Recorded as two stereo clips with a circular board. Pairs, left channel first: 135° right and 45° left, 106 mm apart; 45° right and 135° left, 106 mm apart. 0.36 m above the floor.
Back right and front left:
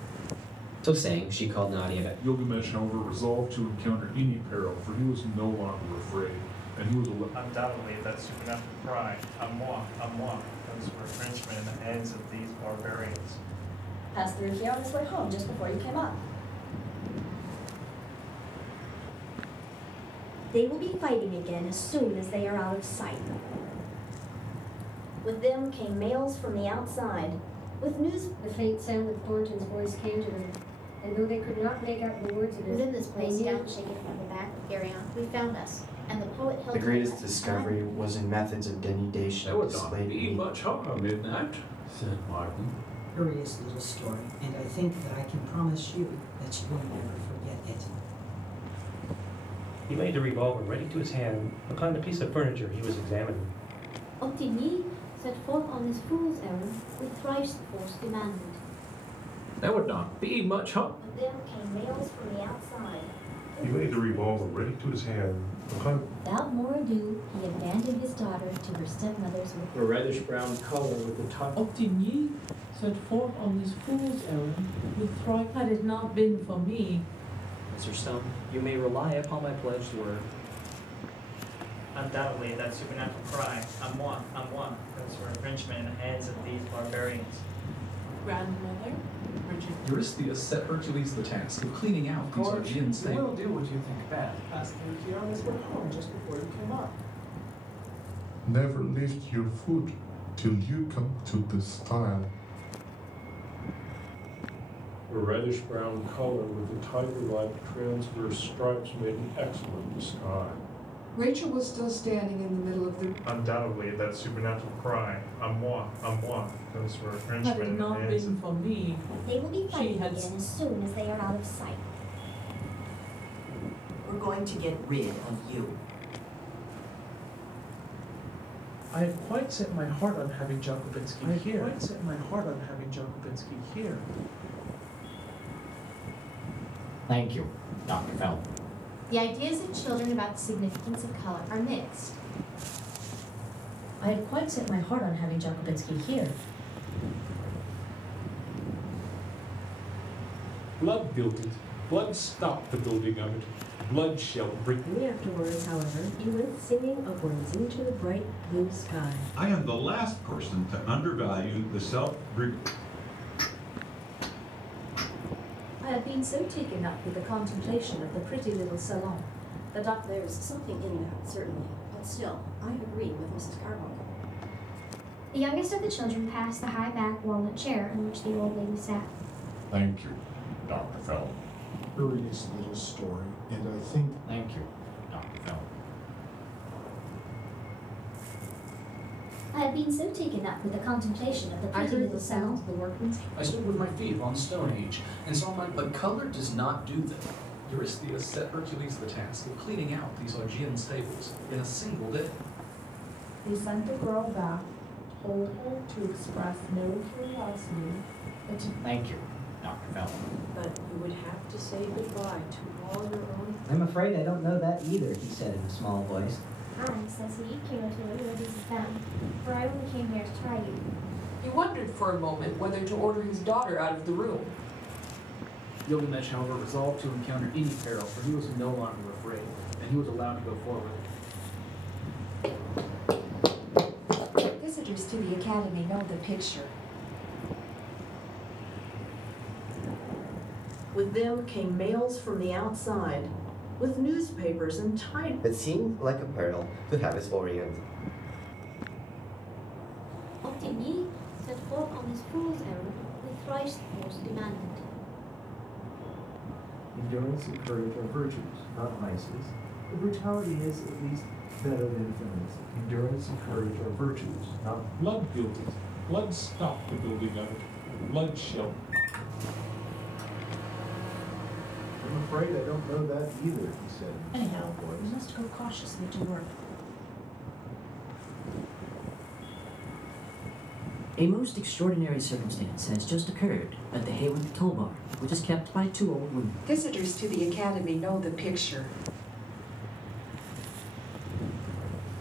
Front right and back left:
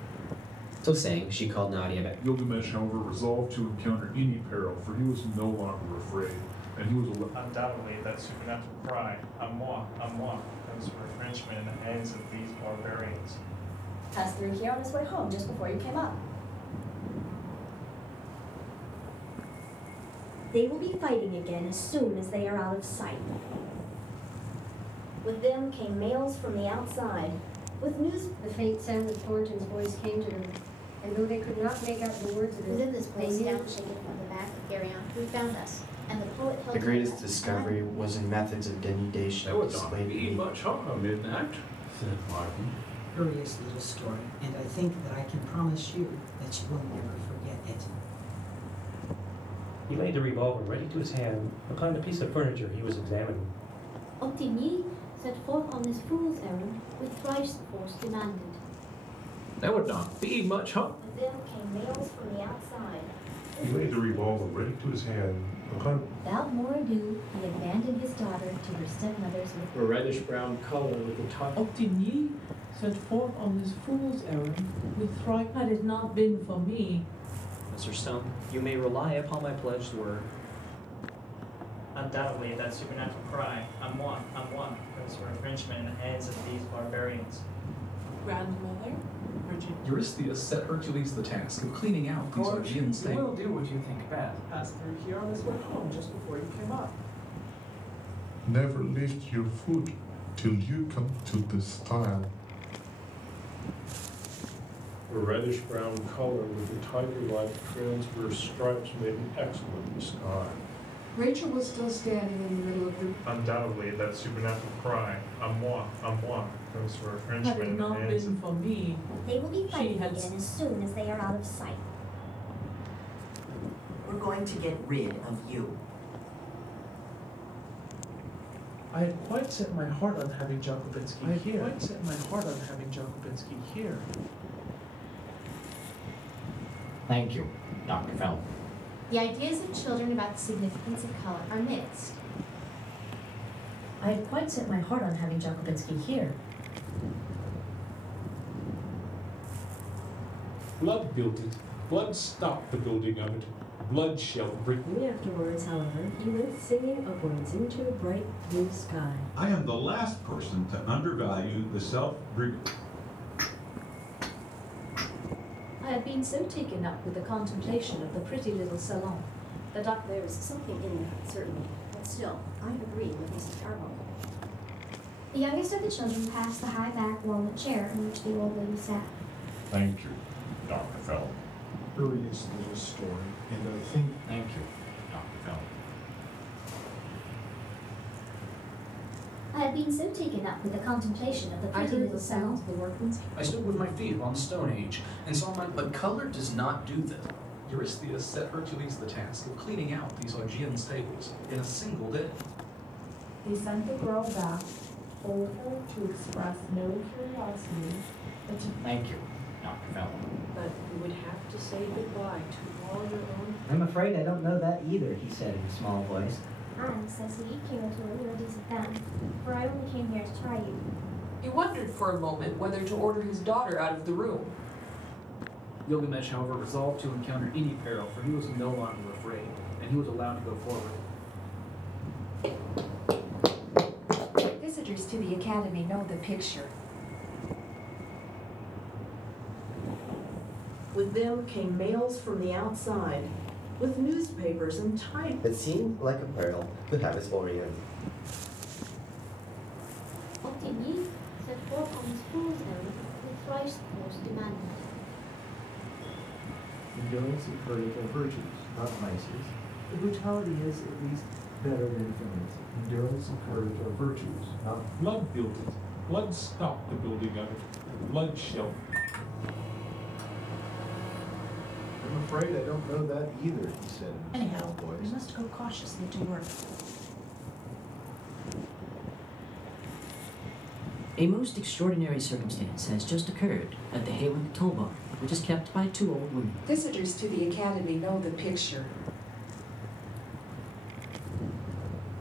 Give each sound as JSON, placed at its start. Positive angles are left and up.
{"t": 0.8, "sound": "a man speaking", "azimuth_deg": -35, "distance_m": 0.9}
{"t": 2.2, "sound": "a man speaking", "azimuth_deg": 80, "distance_m": 1.8}
{"t": 7.3, "sound": "a man speaking", "azimuth_deg": 100, "distance_m": 1.5}
{"t": 14.1, "sound": "a woman speaking", "azimuth_deg": -95, "distance_m": 2.0}
{"t": 20.5, "sound": "a woman speaking", "azimuth_deg": 155, "distance_m": 0.8}
{"t": 25.2, "sound": "a woman speaking", "azimuth_deg": 120, "distance_m": 1.2}
{"t": 28.4, "sound": "a woman speaking", "azimuth_deg": -125, "distance_m": 2.0}
{"t": 32.7, "sound": "a woman speaking", "azimuth_deg": 100, "distance_m": 0.9}
{"t": 36.7, "sound": "a man speaking", "azimuth_deg": 35, "distance_m": 1.5}
{"t": 39.5, "sound": "a man speaking", "azimuth_deg": -160, "distance_m": 1.1}
{"t": 43.1, "sound": "a man speaking", "azimuth_deg": 55, "distance_m": 2.5}
{"t": 49.9, "sound": "a man speaking", "azimuth_deg": -60, "distance_m": 1.3}
{"t": 54.2, "sound": "a woman speaking", "azimuth_deg": 180, "distance_m": 1.1}
{"t": 59.6, "sound": "a man speaking", "azimuth_deg": 10, "distance_m": 0.9}
{"t": 61.0, "sound": "a woman speaking", "azimuth_deg": -95, "distance_m": 2.5}
{"t": 63.6, "sound": "a man speaking", "azimuth_deg": -90, "distance_m": 1.6}
{"t": 66.1, "sound": "a woman speaking", "azimuth_deg": 60, "distance_m": 1.9}
{"t": 69.7, "sound": "a man speaking", "azimuth_deg": 30, "distance_m": 1.5}
{"t": 71.6, "sound": "a woman speaking", "azimuth_deg": -125, "distance_m": 1.2}
{"t": 75.5, "sound": "a woman speaking", "azimuth_deg": -45, "distance_m": 1.1}
{"t": 77.7, "sound": "a man speaking", "azimuth_deg": 30, "distance_m": 0.8}
{"t": 82.0, "sound": "a man speaking", "azimuth_deg": -10, "distance_m": 1.1}
{"t": 88.2, "sound": "a woman speaking", "azimuth_deg": 100, "distance_m": 1.0}
{"t": 89.8, "sound": "a man speaking", "azimuth_deg": -120, "distance_m": 1.4}
{"t": 92.2, "sound": "a man speaking", "azimuth_deg": 85, "distance_m": 1.9}
{"t": 94.5, "sound": "a woman speaking", "azimuth_deg": 65, "distance_m": 2.5}
{"t": 98.5, "sound": "a man speaking", "azimuth_deg": -130, "distance_m": 1.1}
{"t": 105.1, "sound": "a man speaking", "azimuth_deg": 40, "distance_m": 1.8}
{"t": 111.2, "sound": "a woman speaking", "azimuth_deg": 75, "distance_m": 3.0}
{"t": 113.2, "sound": "a man speaking", "azimuth_deg": -150, "distance_m": 1.3}
{"t": 117.4, "sound": "a woman speaking", "azimuth_deg": 35, "distance_m": 1.3}
{"t": 119.3, "sound": "a woman speaking", "azimuth_deg": 50, "distance_m": 1.5}
{"t": 124.1, "sound": "a man speaking", "azimuth_deg": 75, "distance_m": 2.5}
{"t": 128.9, "sound": "a woman speaking", "azimuth_deg": -65, "distance_m": 1.0}
{"t": 131.2, "sound": "a woman speaking", "azimuth_deg": 65, "distance_m": 0.9}
{"t": 137.1, "sound": "a man speaking", "azimuth_deg": -115, "distance_m": 1.6}
{"t": 139.1, "sound": "a woman speaking", "azimuth_deg": -90, "distance_m": 1.2}
{"t": 144.0, "sound": "a woman speaking", "azimuth_deg": -105, "distance_m": 1.5}
{"t": 150.8, "sound": "a man speaking", "azimuth_deg": -75, "distance_m": 1.3}
{"t": 154.8, "sound": "a woman speaking", "azimuth_deg": 150, "distance_m": 1.4}
{"t": 159.4, "sound": "a man speaking", "azimuth_deg": -55, "distance_m": 1.7}
{"t": 162.7, "sound": "footsteps", "azimuth_deg": 165, "distance_m": 0.7}
{"t": 165.8, "sound": "a woman speaking", "azimuth_deg": 65, "distance_m": 1.4}
{"t": 170.0, "sound": "a woman speaking", "azimuth_deg": 80, "distance_m": 2.5}
{"t": 175.3, "sound": "a woman speaking", "azimuth_deg": 120, "distance_m": 1.6}
{"t": 179.7, "sound": "a man speaking", "azimuth_deg": 75, "distance_m": 1.5}
{"t": 182.0, "sound": "a man speaking", "azimuth_deg": -115, "distance_m": 1.6}
{"t": 184.3, "sound": "a man speaking", "azimuth_deg": -140, "distance_m": 2.5}
{"t": 189.5, "sound": "a woman speaking", "azimuth_deg": 90, "distance_m": 2.0}
{"t": 191.7, "sound": "a woman speaking", "azimuth_deg": 160, "distance_m": 0.9}
{"t": 193.4, "sound": "a man speaking", "azimuth_deg": 40, "distance_m": 1.9}
{"t": 195.8, "sound": "a man speaking", "azimuth_deg": 40, "distance_m": 1.4}
{"t": 197.7, "sound": "a man speaking", "azimuth_deg": 55, "distance_m": 2.5}
{"t": 203.4, "sound": "a woman speaking", "azimuth_deg": 65, "distance_m": 3.0}
{"t": 208.8, "sound": "a man speaking", "azimuth_deg": 85, "distance_m": 1.3}
{"t": 210.6, "sound": "a woman speaking", "azimuth_deg": -160, "distance_m": 1.2}
{"t": 213.7, "sound": "a man speaking", "azimuth_deg": -105, "distance_m": 1.8}
{"t": 216.8, "sound": "a woman speaking", "azimuth_deg": 80, "distance_m": 1.6}
{"t": 221.4, "sound": "a woman speaking", "azimuth_deg": -140, "distance_m": 1.7}
{"t": 225.8, "sound": "a man speaking", "azimuth_deg": -110, "distance_m": 1.8}
{"t": 232.4, "sound": "running footsteps", "azimuth_deg": 145, "distance_m": 0.8}
{"t": 234.6, "sound": "a woman speaking", "azimuth_deg": 60, "distance_m": 1.5}
{"t": 240.9, "sound": "a woman speaking", "azimuth_deg": 135, "distance_m": 1.0}
{"t": 245.4, "sound": "a man speaking", "azimuth_deg": -40, "distance_m": 1.2}
{"t": 250.4, "sound": "a woman speaking", "azimuth_deg": -40, "distance_m": 1.1}
{"t": 256.9, "sound": "a man speaking", "azimuth_deg": 15, "distance_m": 1.7}
{"t": 262.7, "sound": "a man speaking", "azimuth_deg": -60, "distance_m": 1.4}
{"t": 265.0, "sound": "a man speaking", "azimuth_deg": 65, "distance_m": 3.0}
{"t": 268.9, "sound": "a microwave", "azimuth_deg": 5, "distance_m": 0.9}
{"t": 272.0, "sound": "a man speaking", "azimuth_deg": 45, "distance_m": 1.0}
{"t": 274.3, "sound": "a woman speaking", "azimuth_deg": -140, "distance_m": 1.7}
{"t": 281.2, "sound": "a man speaking", "azimuth_deg": -125, "distance_m": 0.9}
{"t": 286.7, "sound": "a woman speaking", "azimuth_deg": -60, "distance_m": 1.2}